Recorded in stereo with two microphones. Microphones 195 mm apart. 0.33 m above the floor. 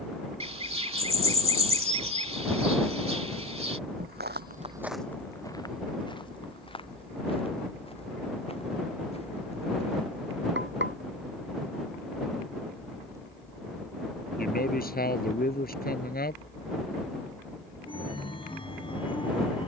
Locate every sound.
0.4 s a bird: 35° right (ahead or behind)
4.0 s footsteps: 55° right (ahead or behind); by 10.4 s 30° left (ahead or behind)
10.6 s frying: 70° right (ahead or behind)
14.4 s a man speaking: 50° left (ahead or behind)
17.9 s a chime: 25° left (ahead or behind)